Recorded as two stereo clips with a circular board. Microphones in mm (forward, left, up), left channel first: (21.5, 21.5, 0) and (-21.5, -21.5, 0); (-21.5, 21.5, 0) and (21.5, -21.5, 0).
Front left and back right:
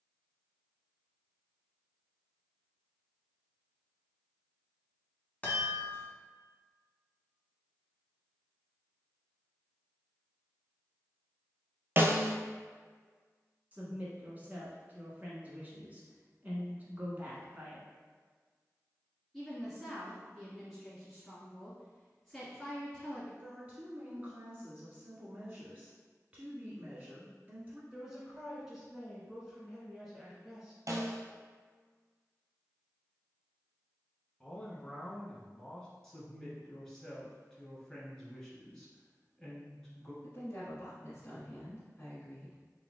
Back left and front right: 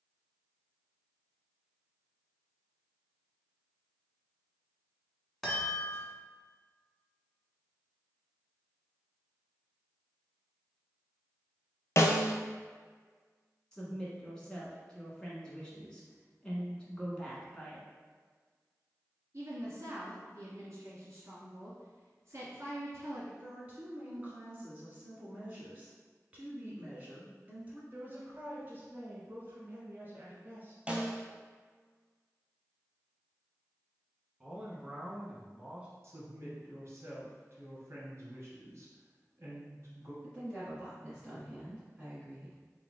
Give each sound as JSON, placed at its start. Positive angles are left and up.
{"t": 5.4, "sound": "a chime", "azimuth_deg": 45, "distance_m": 1.4}
{"t": 12.0, "sound": "a snare drum", "azimuth_deg": 175, "distance_m": 0.5}
{"t": 13.7, "sound": "a woman speaking", "azimuth_deg": -165, "distance_m": 1.3}
{"t": 19.3, "sound": "a woman speaking", "azimuth_deg": -45, "distance_m": 2.0}
{"t": 23.4, "sound": "a woman speaking", "azimuth_deg": -90, "distance_m": 1.1}
{"t": 27.9, "sound": "a woman speaking", "azimuth_deg": -55, "distance_m": 1.7}
{"t": 30.9, "sound": "a snare drum", "azimuth_deg": -120, "distance_m": 1.0}
{"t": 34.4, "sound": "a man speaking", "azimuth_deg": -5, "distance_m": 1.1}
{"t": 36.0, "sound": "a woman speaking", "azimuth_deg": -30, "distance_m": 1.9}
{"t": 40.2, "sound": "a woman speaking", "azimuth_deg": 20, "distance_m": 1.5}